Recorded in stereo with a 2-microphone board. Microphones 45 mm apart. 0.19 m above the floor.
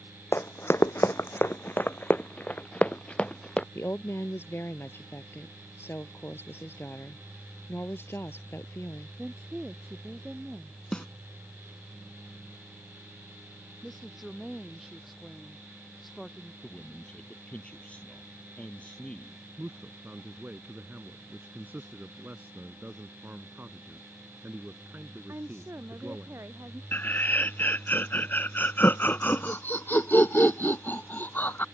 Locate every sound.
0.3 s running footsteps: 60° left (ahead or behind); by 3.6 s 25° left (ahead or behind)
3.8 s a woman speaking: 65° left (ahead or behind)
9.2 s a woman speaking: 30° right (ahead or behind)
10.9 s a snare drum: 20° left (ahead or behind)
13.8 s a woman speaking: centre (ahead or behind)
16.6 s a man speaking: 30° left (ahead or behind)
19.6 s a man speaking: 45° right (ahead or behind)
25.3 s a woman speaking: 80° right
26.9 s laughter: 50° left (ahead or behind)